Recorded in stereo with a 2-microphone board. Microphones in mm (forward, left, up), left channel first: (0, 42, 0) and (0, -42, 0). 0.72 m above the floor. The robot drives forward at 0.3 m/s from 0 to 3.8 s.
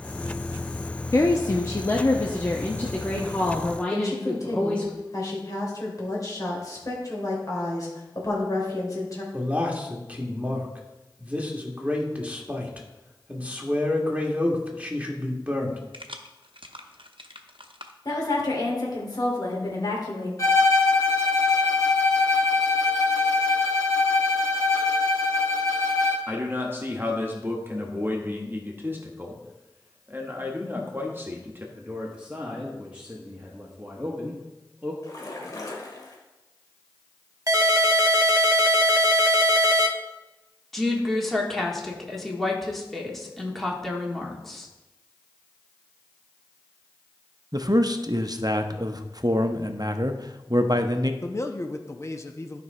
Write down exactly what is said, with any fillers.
Very soon she led her visitor into the great hall where wine and food always... As she passed her bloodshot, spectre-like eyes upon the ruffians in turn. Alas, said King Mark, this is a great despite, and swear a great oath that she should be burnt. That was after Anzac and Sovla had been evacuated. I do not see how this book can avoid being egotistical, and I do not quite see to tip the door of the side, which Sidney had left wide open. Oh. Jude grew sarcastic as he wiped his face and caught their remarks. The first is that of form and matter, whereby the name familiar with the ways of evil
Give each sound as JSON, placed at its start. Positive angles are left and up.
{"t": 1.1, "sound": "a woman speaking", "side_deg": 35, "distance_m": 0.5}
{"t": 3.9, "sound": "a woman speaking", "side_deg": 45, "distance_m": 2.5}
{"t": 9.3, "sound": "a man speaking", "side_deg": -15, "distance_m": 1.5}
{"t": 15.9, "sound": "keys jangling", "side_deg": -80, "distance_m": 0.7}
{"t": 18.1, "sound": "a woman speaking", "side_deg": 55, "distance_m": 2.5}
{"t": 20.4, "sound": "a violin", "side_deg": 40, "distance_m": 1.7}
{"t": 26.3, "sound": "a man speaking", "side_deg": -25, "distance_m": 1.3}
{"t": 31.8, "sound": "a man speaking", "side_deg": -15, "distance_m": 1.1}
{"t": 35.0, "sound": "a splash", "side_deg": 45, "distance_m": 1.5}
{"t": 37.5, "sound": "a ringtone", "side_deg": -40, "distance_m": 0.9}
{"t": 40.7, "sound": "a woman speaking", "side_deg": 5, "distance_m": 1.5}
{"t": 47.5, "sound": "a man speaking", "side_deg": -50, "distance_m": 0.6}
{"t": 51.2, "sound": "a man speaking", "side_deg": 35, "distance_m": 0.7}